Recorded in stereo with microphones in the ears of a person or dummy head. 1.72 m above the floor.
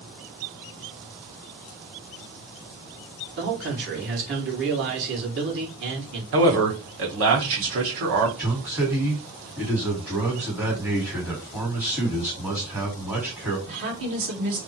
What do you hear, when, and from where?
3.4 s a man speaking: 70° right (ahead or behind), 2.0 m
6.3 s a man speaking: 75° right (ahead or behind), 1.5 m
8.4 s a man speaking: 10° right (ahead or behind), 1.4 m
13.7 s a woman speaking: 70° right (ahead or behind), 1.8 m